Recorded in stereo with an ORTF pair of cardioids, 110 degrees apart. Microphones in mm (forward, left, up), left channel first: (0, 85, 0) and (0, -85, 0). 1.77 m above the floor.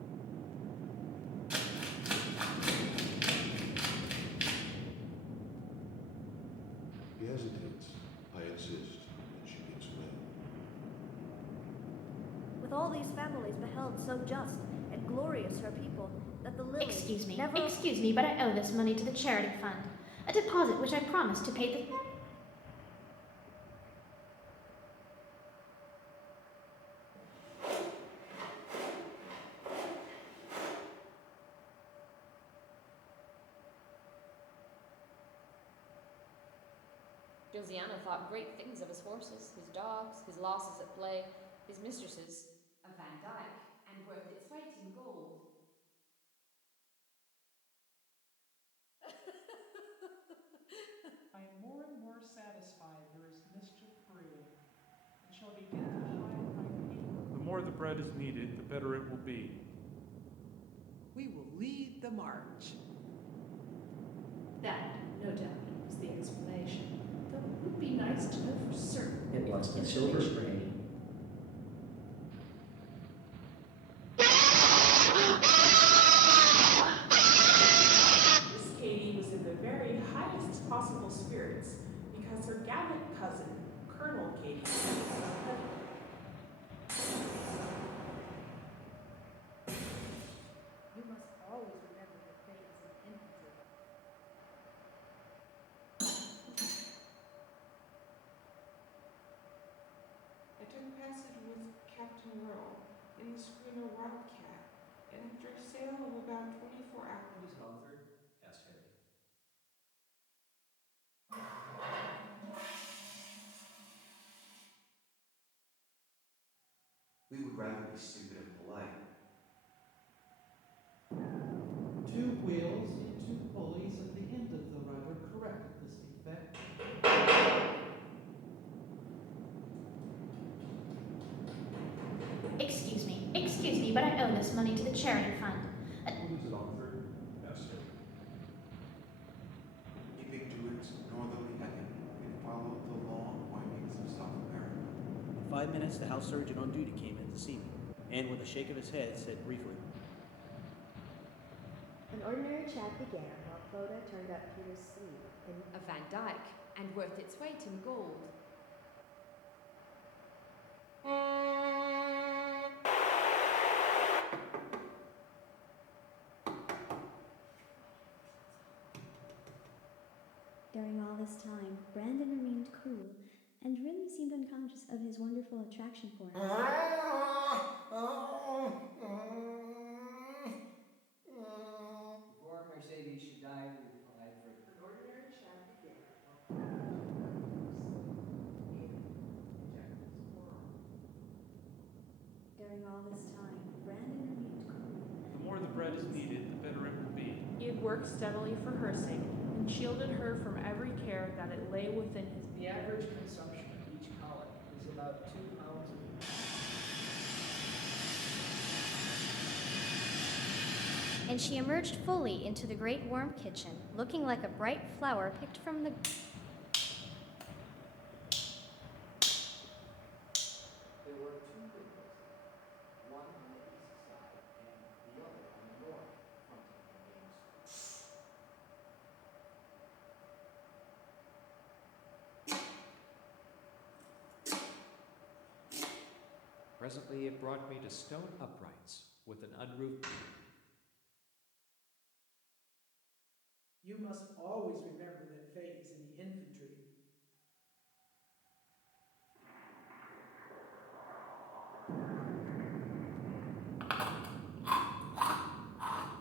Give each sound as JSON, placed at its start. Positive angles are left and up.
{"t": 1.5, "sound": "crumpling", "azimuth_deg": -10, "distance_m": 2.5}
{"t": 7.2, "sound": "a man speaking", "azimuth_deg": 45, "distance_m": 1.6}
{"t": 12.6, "sound": "a woman speaking", "azimuth_deg": 10, "distance_m": 0.9}
{"t": 16.8, "sound": "a woman speaking", "azimuth_deg": 10, "distance_m": 1.3}
{"t": 21.9, "sound": "a violin", "azimuth_deg": -20, "distance_m": 1.0}
{"t": 27.1, "sound": "a drawer", "azimuth_deg": -45, "distance_m": 4.0}
{"t": 37.5, "sound": "a woman speaking", "azimuth_deg": -35, "distance_m": 1.2}
{"t": 42.8, "sound": "a woman speaking", "azimuth_deg": -20, "distance_m": 3.5}
{"t": 49.0, "sound": "a giggle", "azimuth_deg": 30, "distance_m": 1.0}
{"t": 51.3, "sound": "a woman speaking", "azimuth_deg": 0, "distance_m": 2.5}
{"t": 57.3, "sound": "a man speaking", "azimuth_deg": -10, "distance_m": 0.9}
{"t": 61.1, "sound": "a woman speaking", "azimuth_deg": -55, "distance_m": 0.9}
{"t": 64.6, "sound": "a woman speaking", "azimuth_deg": -45, "distance_m": 3.0}
{"t": 69.3, "sound": "a man speaking", "azimuth_deg": -50, "distance_m": 2.5}
{"t": 74.2, "sound": "a scream", "azimuth_deg": -50, "distance_m": 0.5}
{"t": 78.5, "sound": "a woman speaking", "azimuth_deg": -35, "distance_m": 4.5}
{"t": 84.6, "sound": "an explosion", "azimuth_deg": -15, "distance_m": 1.9}
{"t": 90.9, "sound": "a woman speaking", "azimuth_deg": 10, "distance_m": 1.4}
{"t": 96.0, "sound": "a rattle", "azimuth_deg": -45, "distance_m": 3.0}
{"t": 100.6, "sound": "a woman speaking", "azimuth_deg": 45, "distance_m": 1.7}
{"t": 107.3, "sound": "a man speaking", "azimuth_deg": -65, "distance_m": 5.0}
{"t": 111.3, "sound": "a running tap", "azimuth_deg": -30, "distance_m": 4.0}
{"t": 117.3, "sound": "a man speaking", "azimuth_deg": -20, "distance_m": 3.0}
{"t": 122.1, "sound": "a man speaking", "azimuth_deg": -50, "distance_m": 1.5}
{"t": 126.5, "sound": "hammering", "azimuth_deg": -35, "distance_m": 3.5}
{"t": 132.6, "sound": "a woman speaking", "azimuth_deg": 5, "distance_m": 2.0}
{"t": 136.2, "sound": "a man speaking", "azimuth_deg": -35, "distance_m": 1.5}
{"t": 140.2, "sound": "a man speaking", "azimuth_deg": -35, "distance_m": 4.0}
{"t": 145.4, "sound": "a man speaking", "azimuth_deg": 35, "distance_m": 0.8}
{"t": 152.1, "sound": "a woman speaking", "azimuth_deg": -20, "distance_m": 0.9}
{"t": 155.7, "sound": "a woman speaking", "azimuth_deg": 55, "distance_m": 1.2}
{"t": 161.0, "sound": "a violin", "azimuth_deg": -30, "distance_m": 0.7}
{"t": 162.8, "sound": "an explosion", "azimuth_deg": 45, "distance_m": 0.7}
{"t": 164.3, "sound": "knocking", "azimuth_deg": -45, "distance_m": 0.9}
{"t": 170.7, "sound": "a woman speaking", "azimuth_deg": 40, "distance_m": 0.6}
{"t": 176.3, "sound": "crying", "azimuth_deg": -10, "distance_m": 1.5}
{"t": 182.3, "sound": "a man speaking", "azimuth_deg": -50, "distance_m": 4.5}
{"t": 184.7, "sound": "a woman speaking", "azimuth_deg": -60, "distance_m": 4.0}
{"t": 192.6, "sound": "a woman speaking", "azimuth_deg": -5, "distance_m": 2.0}
{"t": 195.3, "sound": "a man speaking", "azimuth_deg": 65, "distance_m": 1.5}
{"t": 197.6, "sound": "a woman speaking", "azimuth_deg": 10, "distance_m": 1.3}
{"t": 202.6, "sound": "a man speaking", "azimuth_deg": -65, "distance_m": 3.5}
{"t": 206.2, "sound": "sawing", "azimuth_deg": 0, "distance_m": 2.0}
{"t": 211.3, "sound": "a woman speaking", "azimuth_deg": 0, "distance_m": 0.6}
{"t": 216.0, "sound": "a finger snap", "azimuth_deg": 5, "distance_m": 1.7}
{"t": 221.0, "sound": "a man speaking", "azimuth_deg": -65, "distance_m": 4.0}
{"t": 227.7, "sound": "breathing", "azimuth_deg": -45, "distance_m": 3.0}
{"t": 232.5, "sound": "chopping", "azimuth_deg": -15, "distance_m": 1.1}
{"t": 236.8, "sound": "a man speaking", "azimuth_deg": 65, "distance_m": 0.9}
{"t": 240.0, "sound": "snoring", "azimuth_deg": -60, "distance_m": 5.0}
{"t": 243.8, "sound": "a woman speaking", "azimuth_deg": -55, "distance_m": 4.0}
{"t": 249.3, "sound": "boiling", "azimuth_deg": -40, "distance_m": 4.5}
{"t": 253.8, "sound": "chewing", "azimuth_deg": -10, "distance_m": 1.5}